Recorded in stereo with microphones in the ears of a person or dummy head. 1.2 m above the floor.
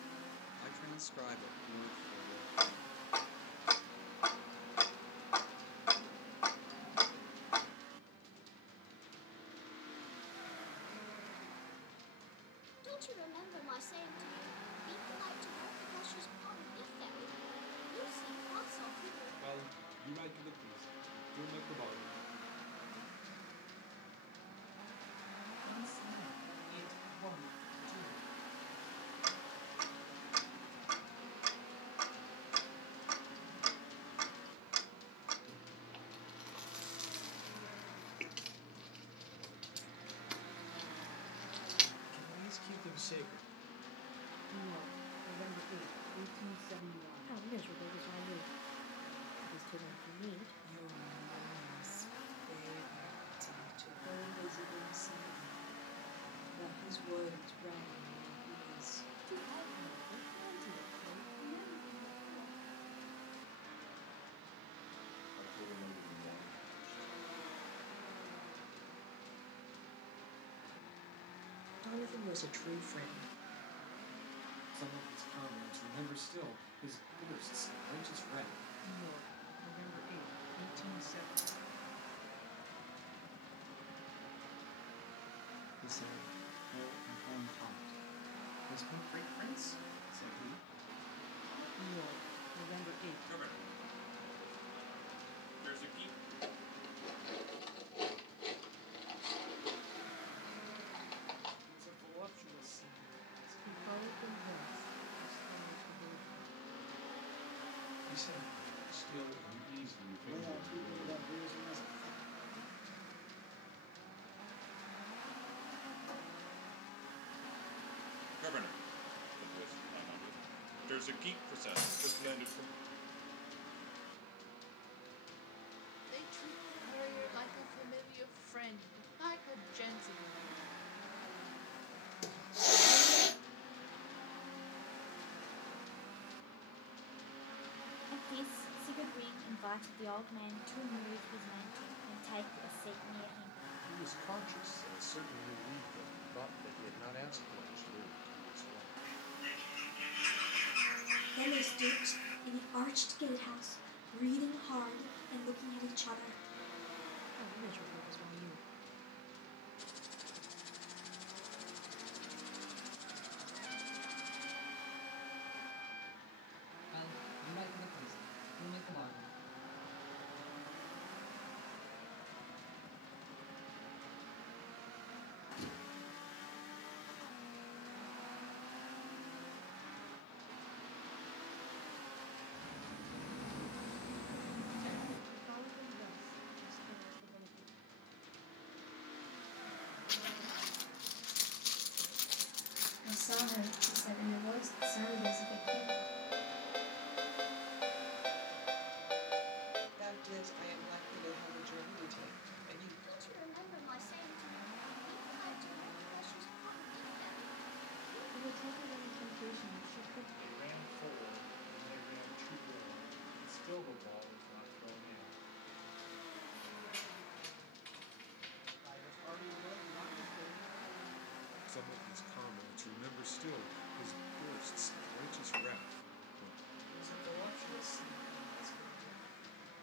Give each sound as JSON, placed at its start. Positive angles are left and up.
{"t": 0.6, "sound": "a man speaking", "side_deg": 55, "distance_m": 0.7}
{"t": 2.6, "sound": "ticking", "side_deg": 15, "distance_m": 1.2}
{"t": 12.8, "sound": "a woman speaking", "side_deg": 25, "distance_m": 1.0}
{"t": 19.4, "sound": "a man speaking", "side_deg": -35, "distance_m": 1.4}
{"t": 25.6, "sound": "a woman speaking", "side_deg": 60, "distance_m": 5.0}
{"t": 29.2, "sound": "ticking", "side_deg": -75, "distance_m": 1.1}
{"t": 35.5, "sound": "chewing", "side_deg": -5, "distance_m": 0.9}
{"t": 42.0, "sound": "a man speaking", "side_deg": 80, "distance_m": 1.4}
{"t": 44.5, "sound": "a woman speaking", "side_deg": -35, "distance_m": 1.0}
{"t": 47.3, "sound": "a woman speaking", "side_deg": 35, "distance_m": 0.8}
{"t": 50.6, "sound": "a woman speaking", "side_deg": -45, "distance_m": 2.0}
{"t": 54.0, "sound": "a woman speaking", "side_deg": 35, "distance_m": 1.6}
{"t": 59.3, "sound": "a woman speaking", "side_deg": -45, "distance_m": 0.8}
{"t": 61.4, "sound": "a woman speaking", "side_deg": 75, "distance_m": 3.0}
{"t": 65.4, "sound": "a man speaking", "side_deg": 85, "distance_m": 4.5}
{"t": 71.8, "sound": "a woman speaking", "side_deg": -50, "distance_m": 0.9}
{"t": 74.7, "sound": "a man speaking", "side_deg": -30, "distance_m": 2.0}
{"t": 78.8, "sound": "a woman speaking", "side_deg": 55, "distance_m": 1.6}
{"t": 81.4, "sound": "scissors", "side_deg": -20, "distance_m": 0.7}
{"t": 85.8, "sound": "a man speaking", "side_deg": 55, "distance_m": 1.0}
{"t": 89.1, "sound": "a man speaking", "side_deg": 70, "distance_m": 3.0}
{"t": 91.8, "sound": "a woman speaking", "side_deg": 35, "distance_m": 0.6}
{"t": 93.3, "sound": "a man speaking", "side_deg": 80, "distance_m": 3.0}
{"t": 96.3, "sound": "dishes clattering", "side_deg": 25, "distance_m": 2.0}
{"t": 101.7, "sound": "a man speaking", "side_deg": -35, "distance_m": 1.3}
{"t": 103.7, "sound": "a woman speaking", "side_deg": -70, "distance_m": 0.6}
{"t": 108.1, "sound": "a man speaking", "side_deg": 60, "distance_m": 4.0}
{"t": 110.2, "sound": "a man speaking", "side_deg": -15, "distance_m": 2.0}
{"t": 116.1, "sound": "a cupboard door", "side_deg": 80, "distance_m": 3.0}
{"t": 118.4, "sound": "a man speaking", "side_deg": -50, "distance_m": 1.1}
{"t": 121.7, "sound": "breaking glass", "side_deg": 40, "distance_m": 2.0}
{"t": 126.1, "sound": "a woman speaking", "side_deg": 65, "distance_m": 1.0}
{"t": 132.2, "sound": "a hiss", "side_deg": 60, "distance_m": 0.9}
{"t": 138.1, "sound": "a woman speaking", "side_deg": 30, "distance_m": 1.1}
{"t": 143.9, "sound": "a man speaking", "side_deg": 20, "distance_m": 0.8}
{"t": 149.0, "sound": "a bird", "side_deg": 55, "distance_m": 4.5}
{"t": 151.4, "sound": "a woman speaking", "side_deg": 55, "distance_m": 2.5}
{"t": 157.3, "sound": "a woman speaking", "side_deg": -40, "distance_m": 0.7}
{"t": 159.8, "sound": "typing on a keyboard", "side_deg": 30, "distance_m": 1.9}
{"t": 163.5, "sound": "a trumpet", "side_deg": -5, "distance_m": 2.0}
{"t": 166.9, "sound": "a man speaking", "side_deg": 60, "distance_m": 5.0}
{"t": 175.6, "sound": "a thud", "side_deg": 80, "distance_m": 4.0}
{"t": 182.5, "sound": "footsteps", "side_deg": 65, "distance_m": 3.5}
{"t": 185.3, "sound": "a woman speaking", "side_deg": -50, "distance_m": 1.0}
{"t": 190.1, "sound": "a zipper", "side_deg": 50, "distance_m": 0.8}
{"t": 193.0, "sound": "a woman speaking", "side_deg": 55, "distance_m": 2.5}
{"t": 194.8, "sound": "a ringtone", "side_deg": 10, "distance_m": 1.1}
{"t": 200.0, "sound": "a woman speaking", "side_deg": -40, "distance_m": 2.5}
{"t": 203.0, "sound": "a woman speaking", "side_deg": 55, "distance_m": 2.5}
{"t": 208.3, "sound": "a woman speaking", "side_deg": -15, "distance_m": 1.1}
{"t": 210.4, "sound": "a man speaking", "side_deg": 65, "distance_m": 5.0}
{"t": 216.5, "sound": "a squeak", "side_deg": 5, "distance_m": 1.6}
{"t": 218.8, "sound": "a man speaking", "side_deg": -15, "distance_m": 1.5}
{"t": 221.7, "sound": "a man speaking", "side_deg": 50, "distance_m": 0.8}
{"t": 225.5, "sound": "a piano", "side_deg": 10, "distance_m": 0.6}
{"t": 226.9, "sound": "a man speaking", "side_deg": 55, "distance_m": 4.5}